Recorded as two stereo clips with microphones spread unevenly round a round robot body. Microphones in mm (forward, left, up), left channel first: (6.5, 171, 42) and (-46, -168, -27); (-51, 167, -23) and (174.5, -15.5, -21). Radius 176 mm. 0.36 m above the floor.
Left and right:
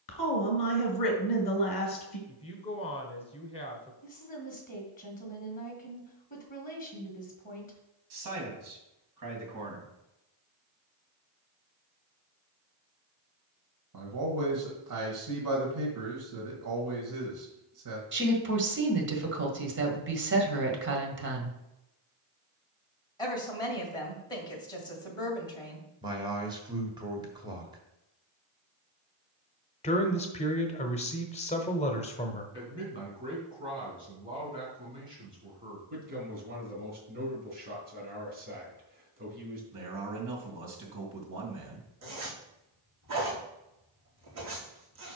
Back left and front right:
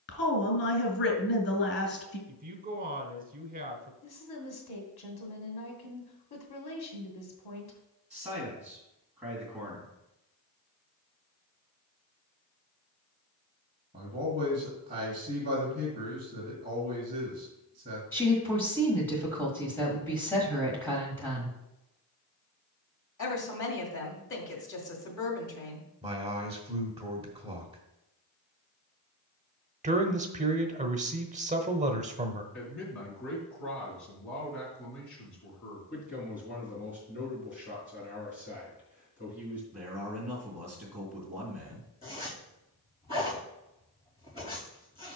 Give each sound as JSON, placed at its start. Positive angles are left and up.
{"t": 0.1, "sound": "a woman speaking", "azimuth_deg": 115, "distance_m": 2.5}
{"t": 2.3, "sound": "a woman speaking", "azimuth_deg": 0, "distance_m": 1.1}
{"t": 4.0, "sound": "a woman speaking", "azimuth_deg": 150, "distance_m": 2.0}
{"t": 8.1, "sound": "a man speaking", "azimuth_deg": -125, "distance_m": 2.5}
{"t": 13.9, "sound": "a man speaking", "azimuth_deg": -105, "distance_m": 1.5}
{"t": 18.1, "sound": "a woman speaking", "azimuth_deg": -135, "distance_m": 1.5}
{"t": 23.2, "sound": "a woman speaking", "azimuth_deg": 165, "distance_m": 2.0}
{"t": 26.0, "sound": "a man speaking", "azimuth_deg": -90, "distance_m": 1.3}
{"t": 29.8, "sound": "a man speaking", "azimuth_deg": 5, "distance_m": 0.9}
{"t": 32.5, "sound": "a man speaking", "azimuth_deg": -170, "distance_m": 3.0}
{"t": 35.9, "sound": "a man speaking", "azimuth_deg": -160, "distance_m": 3.0}
{"t": 39.7, "sound": "a man speaking", "azimuth_deg": -120, "distance_m": 2.5}
{"t": 42.0, "sound": "a zipper", "azimuth_deg": -145, "distance_m": 4.0}